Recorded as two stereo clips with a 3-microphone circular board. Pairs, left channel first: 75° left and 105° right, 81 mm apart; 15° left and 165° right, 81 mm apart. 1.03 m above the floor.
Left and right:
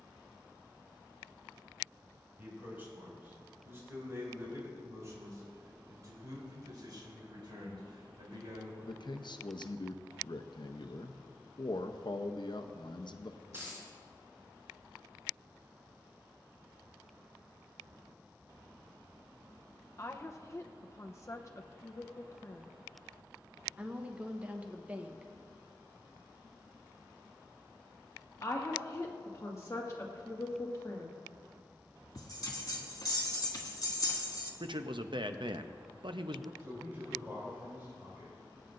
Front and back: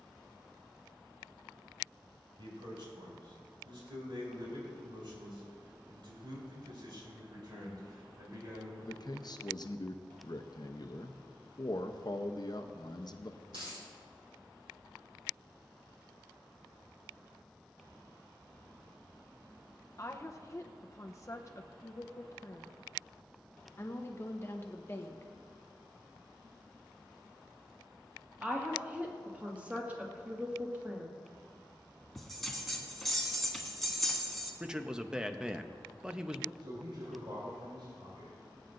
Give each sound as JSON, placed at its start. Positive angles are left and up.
{"t": 2.4, "sound": "a man speaking", "azimuth_deg": -175, "distance_m": 5.0}
{"t": 8.8, "sound": "a man speaking", "azimuth_deg": 50, "distance_m": 0.7}
{"t": 13.5, "sound": "a dropped coin", "azimuth_deg": -165, "distance_m": 5.0}
{"t": 20.0, "sound": "a woman speaking", "azimuth_deg": 45, "distance_m": 0.7}
{"t": 23.8, "sound": "a woman speaking", "azimuth_deg": -35, "distance_m": 0.9}
{"t": 28.4, "sound": "a woman speaking", "azimuth_deg": 125, "distance_m": 1.8}
{"t": 32.1, "sound": "a bell", "azimuth_deg": 100, "distance_m": 1.5}
{"t": 34.6, "sound": "a man speaking", "azimuth_deg": -85, "distance_m": 0.6}
{"t": 36.6, "sound": "a man speaking", "azimuth_deg": -170, "distance_m": 5.0}